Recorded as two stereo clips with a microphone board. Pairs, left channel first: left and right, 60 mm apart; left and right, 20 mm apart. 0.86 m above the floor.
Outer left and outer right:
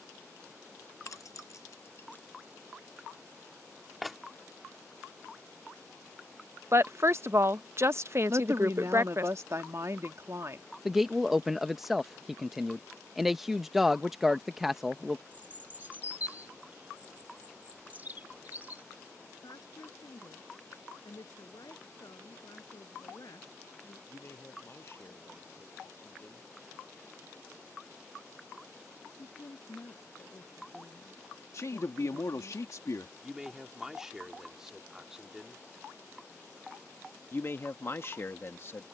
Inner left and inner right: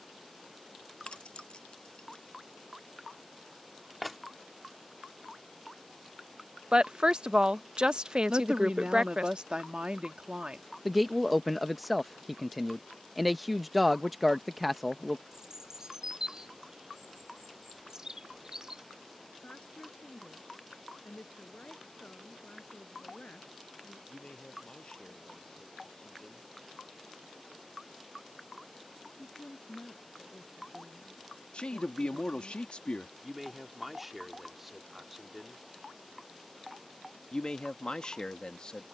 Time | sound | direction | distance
1.1 | keys jangling | 60° left (ahead or behind) | ?
6.7 | a woman speaking | 45° right (ahead or behind) | ?
8.3 | a woman speaking | 50° right (ahead or behind) | ?
10.8 | a man speaking | 5° right (ahead or behind) | ?
15.3 | a bird | 30° right (ahead or behind) | ?
19.4 | a woman speaking | 80° left | ?
24.1 | a man speaking | 45° left (ahead or behind) | ?
29.2 | a woman speaking | 65° left (ahead or behind) | ?
31.5 | a man speaking | 60° left (ahead or behind) | ?
33.2 | a man speaking | 10° right (ahead or behind) | ?
37.3 | a man speaking | 45° left (ahead or behind) | ?